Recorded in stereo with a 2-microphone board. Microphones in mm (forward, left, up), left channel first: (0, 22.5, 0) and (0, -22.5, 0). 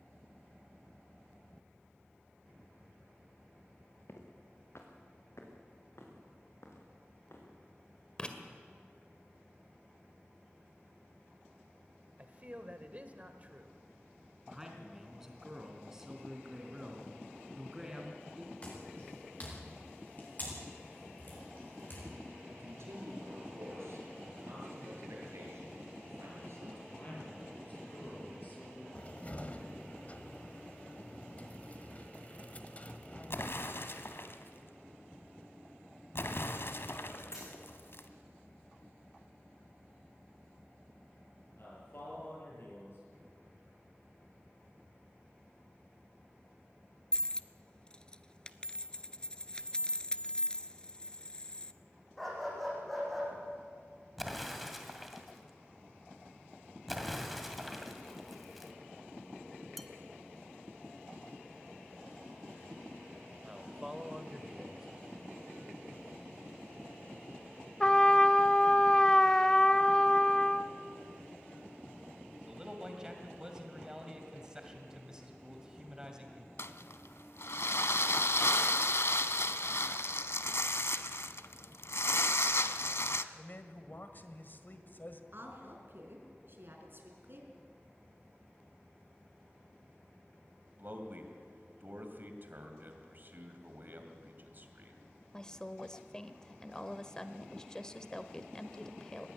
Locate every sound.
4.1 s footsteps: 70° left (ahead or behind), 3.5 m; by 7.4 s 75° left (ahead or behind), 5.5 m
8.2 s writing: 20° left (ahead or behind), 1.7 m
12.2 s a man speaking: 30° right (ahead or behind), 1.6 m
14.5 s a man speaking: 10° right (ahead or behind), 3.5 m
18.6 s footsteps: 30° left (ahead or behind), 6 m; by 22.1 s 50° left (ahead or behind), 7.5 m
22.5 s a man speaking: 75° right (ahead or behind), 7 m
26.9 s a man speaking: 45° left (ahead or behind), 7.5 m
28.9 s a cupboard door: 35° left (ahead or behind), 1.1 m
33.3 s an explosion: 60° left (ahead or behind), 1.4 m
37.3 s a dropped coin: 85° left, 6 m
41.6 s a man speaking: 55° left (ahead or behind), 9.5 m
47.1 s a dropped coin: 20° left (ahead or behind), 0.6 m
52.2 s a dog barking: 5° left (ahead or behind), 7 m
54.2 s an explosion: centre (ahead or behind), 2 m
59.8 s dishes clattering: 5° left (ahead or behind), 1.3 m
63.4 s a man speaking: 10° right (ahead or behind), 0.9 m
67.8 s a trumpet: 15° left (ahead or behind), 0.5 m
72.5 s a man speaking: 15° right (ahead or behind), 2.5 m
76.6 s crumpling: 75° left (ahead or behind), 0.7 m
83.3 s a man speaking: 50° left (ahead or behind), 1.6 m
85.3 s a woman speaking: 55° right (ahead or behind), 4 m
90.8 s a man speaking: 45° right (ahead or behind), 2.5 m
95.3 s a woman speaking: 15° left (ahead or behind), 1.0 m